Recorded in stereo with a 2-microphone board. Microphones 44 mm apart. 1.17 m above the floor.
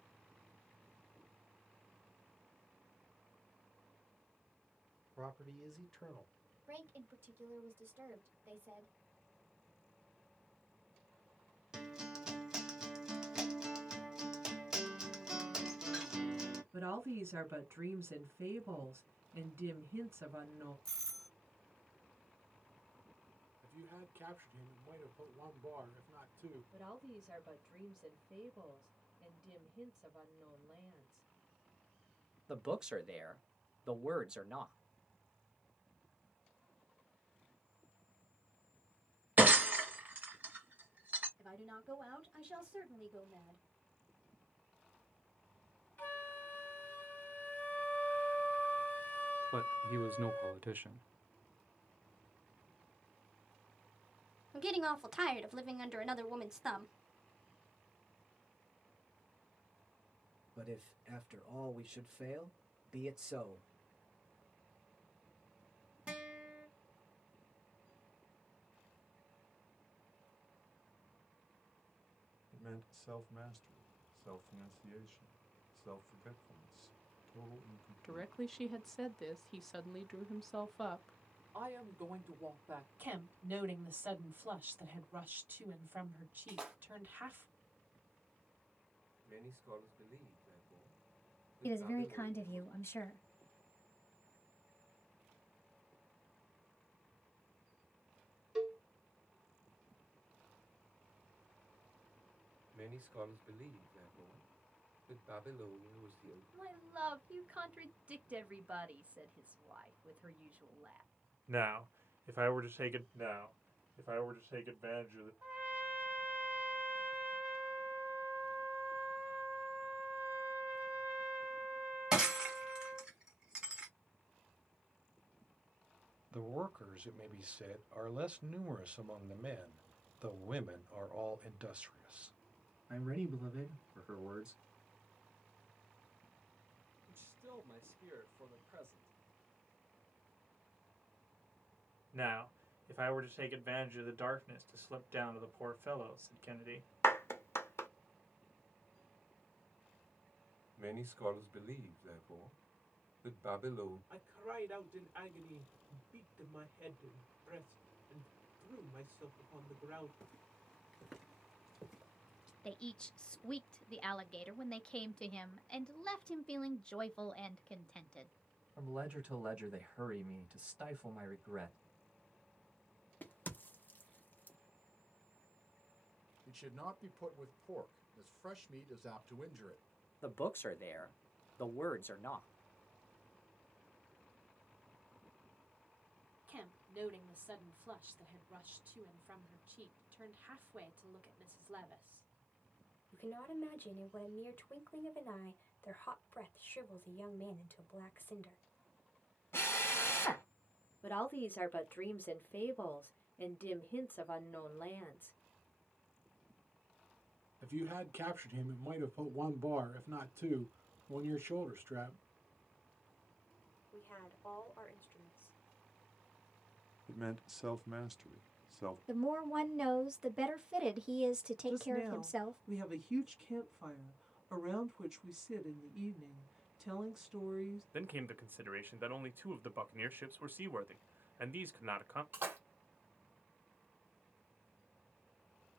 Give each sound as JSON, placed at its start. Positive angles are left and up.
{"t": 5.2, "sound": "a man speaking", "side_deg": -15, "distance_m": 1.1}
{"t": 6.7, "sound": "a woman speaking", "side_deg": -55, "distance_m": 1.5}
{"t": 11.7, "sound": "a guitar", "side_deg": -10, "distance_m": 0.9}
{"t": 16.7, "sound": "a woman speaking", "side_deg": -75, "distance_m": 1.6}
{"t": 20.9, "sound": "a doorbell", "side_deg": 15, "distance_m": 0.8}
{"t": 23.6, "sound": "a man speaking", "side_deg": -55, "distance_m": 1.0}
{"t": 26.7, "sound": "a woman speaking", "side_deg": -20, "distance_m": 1.3}
{"t": 32.5, "sound": "a man speaking", "side_deg": -15, "distance_m": 0.6}
{"t": 39.4, "sound": "breaking glass", "side_deg": -45, "distance_m": 1.5}
{"t": 41.4, "sound": "a woman speaking", "side_deg": -20, "distance_m": 1.6}
{"t": 46.0, "sound": "a flute", "side_deg": 40, "distance_m": 1.0}
{"t": 49.5, "sound": "a man speaking", "side_deg": -45, "distance_m": 0.5}
{"t": 54.5, "sound": "a woman speaking", "side_deg": -15, "distance_m": 0.8}
{"t": 60.5, "sound": "a man speaking", "side_deg": -15, "distance_m": 1.2}
{"t": 66.1, "sound": "a guitar", "side_deg": -30, "distance_m": 1.3}
{"t": 72.5, "sound": "a man speaking", "side_deg": 5, "distance_m": 1.1}
{"t": 78.0, "sound": "a woman speaking", "side_deg": 10, "distance_m": 0.6}
{"t": 81.5, "sound": "a woman speaking", "side_deg": -45, "distance_m": 1.3}
{"t": 83.0, "sound": "a woman speaking", "side_deg": -45, "distance_m": 1.6}
{"t": 86.5, "sound": "a splash", "side_deg": -20, "distance_m": 0.8}
{"t": 89.2, "sound": "a man speaking", "side_deg": -75, "distance_m": 1.5}
{"t": 91.6, "sound": "a woman speaking", "side_deg": 75, "distance_m": 0.7}
{"t": 98.5, "sound": "a cowbell", "side_deg": -15, "distance_m": 0.7}
{"t": 102.7, "sound": "a man speaking", "side_deg": -35, "distance_m": 1.5}
{"t": 106.5, "sound": "a woman speaking", "side_deg": -30, "distance_m": 0.7}
{"t": 111.5, "sound": "a man speaking", "side_deg": -65, "distance_m": 0.6}
{"t": 113.1, "sound": "a man speaking", "side_deg": -65, "distance_m": 1.5}
{"t": 115.4, "sound": "a trumpet", "side_deg": -35, "distance_m": 1.6}
{"t": 122.1, "sound": "breaking glass", "side_deg": -20, "distance_m": 1.8}
{"t": 126.3, "sound": "a man speaking", "side_deg": -30, "distance_m": 0.6}
{"t": 132.9, "sound": "a man speaking", "side_deg": -20, "distance_m": 1.8}
{"t": 137.1, "sound": "a man speaking", "side_deg": -65, "distance_m": 1.1}
{"t": 142.1, "sound": "a man speaking", "side_deg": -60, "distance_m": 1.1}
{"t": 147.0, "sound": "a clap", "side_deg": 80, "distance_m": 0.7}
{"t": 150.8, "sound": "a man speaking", "side_deg": -75, "distance_m": 1.4}
{"t": 154.1, "sound": "a woman speaking", "side_deg": -35, "distance_m": 1.4}
{"t": 160.2, "sound": "footsteps", "side_deg": 20, "distance_m": 1.1}
{"t": 162.6, "sound": "a woman speaking", "side_deg": 20, "distance_m": 0.5}
{"t": 168.8, "sound": "a man speaking", "side_deg": -25, "distance_m": 1.7}
{"t": 173.2, "sound": "a crack", "side_deg": 40, "distance_m": 0.7}
{"t": 176.5, "sound": "a man speaking", "side_deg": -5, "distance_m": 1.1}
{"t": 180.2, "sound": "a man speaking", "side_deg": 65, "distance_m": 0.5}
{"t": 186.5, "sound": "a woman speaking", "side_deg": -35, "distance_m": 1.3}
{"t": 193.1, "sound": "a woman speaking", "side_deg": 55, "distance_m": 1.0}
{"t": 199.5, "sound": "a drill", "side_deg": 75, "distance_m": 1.0}
{"t": 201.0, "sound": "a woman speaking", "side_deg": 50, "distance_m": 0.8}
{"t": 207.6, "sound": "a man speaking", "side_deg": -80, "distance_m": 1.1}
{"t": 213.9, "sound": "a woman speaking", "side_deg": 55, "distance_m": 0.9}
{"t": 217.1, "sound": "a man speaking", "side_deg": -5, "distance_m": 0.5}
{"t": 219.1, "sound": "a woman speaking", "side_deg": -15, "distance_m": 0.7}
{"t": 221.7, "sound": "a woman speaking", "side_deg": -10, "distance_m": 1.4}
{"t": 227.9, "sound": "a man speaking", "side_deg": -50, "distance_m": 0.6}
{"t": 232.3, "sound": "a splash", "side_deg": -55, "distance_m": 1.4}